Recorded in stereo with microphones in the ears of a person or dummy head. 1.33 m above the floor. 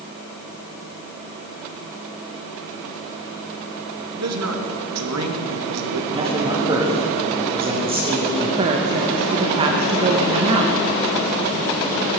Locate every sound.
4.1 s a man speaking: 80° right, 2 m
6.1 s a man speaking: 20° right (ahead or behind), 3 m
8.6 s a woman speaking: 25° right (ahead or behind), 0.9 m